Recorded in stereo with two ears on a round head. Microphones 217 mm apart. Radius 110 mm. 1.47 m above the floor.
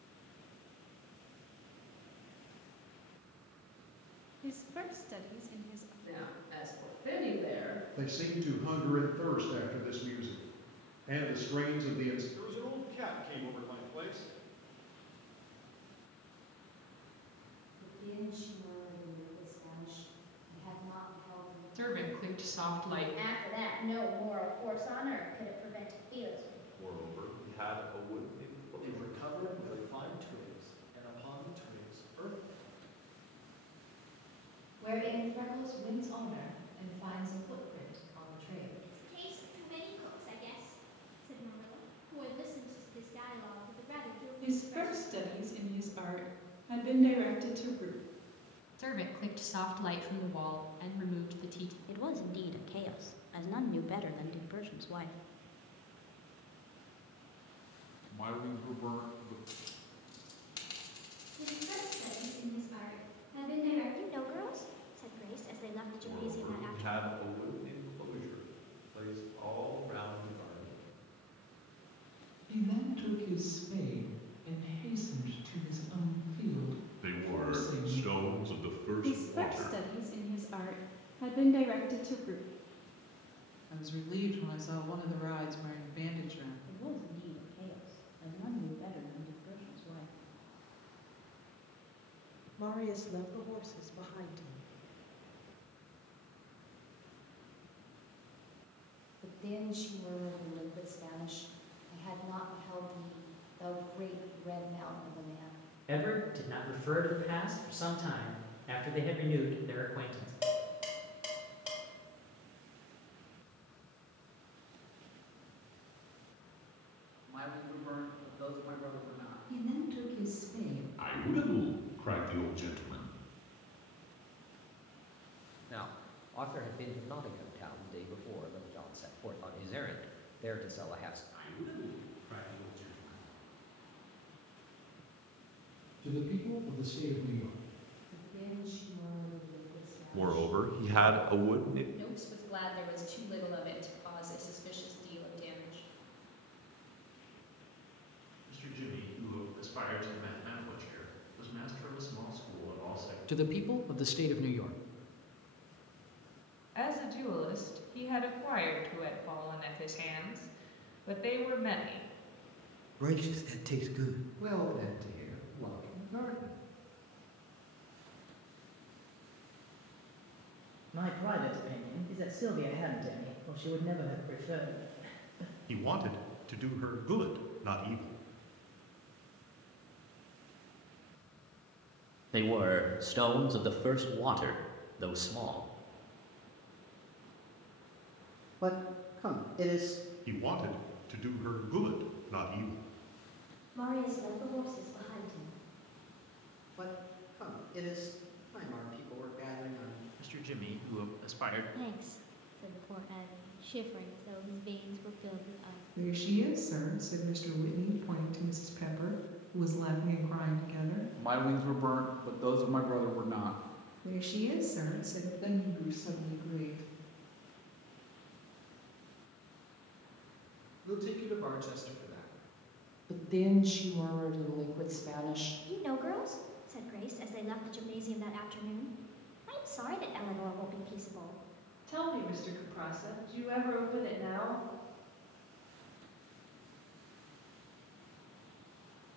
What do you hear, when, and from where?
4.4 s a woman speaking: 10° right (ahead or behind), 0.7 m
6.0 s a woman speaking: 60° right (ahead or behind), 3 m
8.0 s a man speaking: 35° right (ahead or behind), 0.9 m
12.3 s a man speaking: 15° right (ahead or behind), 1.7 m
17.8 s a woman speaking: 75° right (ahead or behind), 2 m
21.8 s a woman speaking: 60° right (ahead or behind), 1.5 m
23.2 s a woman speaking: 10° right (ahead or behind), 2.5 m
26.8 s a man speaking: 15° right (ahead or behind), 1.6 m
28.8 s a man speaking: 80° right, 1.9 m
34.8 s a woman speaking: 25° right (ahead or behind), 2 m
38.8 s a woman speaking: 30° right (ahead or behind), 1.0 m
44.4 s a woman speaking: 25° right (ahead or behind), 1.6 m
48.8 s a woman speaking: 55° left (ahead or behind), 0.8 m
51.9 s a woman speaking: 80° left, 0.6 m
58.1 s a man speaking: 35° left (ahead or behind), 0.9 m
59.5 s a dropped coin: 15° left (ahead or behind), 0.9 m
61.4 s a woman speaking: 75° right (ahead or behind), 2.5 m
64.0 s a woman speaking: 5° left (ahead or behind), 1.0 m
66.0 s a man speaking: 45° right (ahead or behind), 1.5 m
72.5 s a woman speaking: 20° right (ahead or behind), 2 m
77.0 s a man speaking: 50° right (ahead or behind), 1.0 m
79.0 s a woman speaking: 5° left (ahead or behind), 0.6 m
83.7 s a woman speaking: 15° left (ahead or behind), 0.9 m
86.7 s a woman speaking: 20° left (ahead or behind), 0.7 m
92.6 s a woman speaking: 45° left (ahead or behind), 0.7 m
99.2 s a woman speaking: centre (ahead or behind), 1.4 m
105.9 s a man speaking: 5° right (ahead or behind), 1.3 m
110.4 s dishes clattering: 5° right (ahead or behind), 1.6 m
117.3 s a man speaking: 70° right (ahead or behind), 2 m
119.5 s a woman speaking: 40° right (ahead or behind), 2.5 m
121.0 s a man speaking: 25° left (ahead or behind), 1.3 m
125.7 s a man speaking: 5° left (ahead or behind), 0.7 m
131.3 s a man speaking: 50° right (ahead or behind), 1.4 m
136.0 s a man speaking: 25° right (ahead or behind), 2 m
138.1 s a woman speaking: 65° right (ahead or behind), 2 m
140.1 s a man speaking: 65° right (ahead or behind), 0.6 m
141.9 s a woman speaking: 25° left (ahead or behind), 1.6 m
148.5 s a man speaking: 65° right (ahead or behind), 2.5 m
153.3 s a man speaking: 60° left (ahead or behind), 0.6 m
156.8 s a woman speaking: 25° left (ahead or behind), 1.0 m
163.0 s a man speaking: 55° right (ahead or behind), 0.7 m
164.4 s a man speaking: 75° right (ahead or behind), 1.4 m
170.9 s a man speaking: 35° right (ahead or behind), 0.7 m
175.7 s a man speaking: 55° right (ahead or behind), 0.7 m
182.3 s a man speaking: 15° right (ahead or behind), 0.7 m
188.6 s a man speaking: 15° right (ahead or behind), 0.6 m
190.3 s a man speaking: 60° right (ahead or behind), 0.8 m
193.8 s a woman speaking: 5° right (ahead or behind), 3 m
196.8 s a man speaking: 5° left (ahead or behind), 1.5 m
200.2 s a man speaking: 75° right (ahead or behind), 0.7 m
201.8 s a woman speaking: 20° right (ahead or behind), 0.6 m
206.0 s a woman speaking: 70° right (ahead or behind), 0.9 m
211.2 s a man speaking: 15° right (ahead or behind), 0.9 m
214.0 s a woman speaking: 60° right (ahead or behind), 1.4 m
215.4 s a woman speaking: 20° left (ahead or behind), 1.0 m
220.8 s a man speaking: 60° right (ahead or behind), 2 m
223.1 s a woman speaking: centre (ahead or behind), 1.1 m
225.7 s a woman speaking: 5° right (ahead or behind), 1.1 m
231.9 s a woman speaking: 20° right (ahead or behind), 1.6 m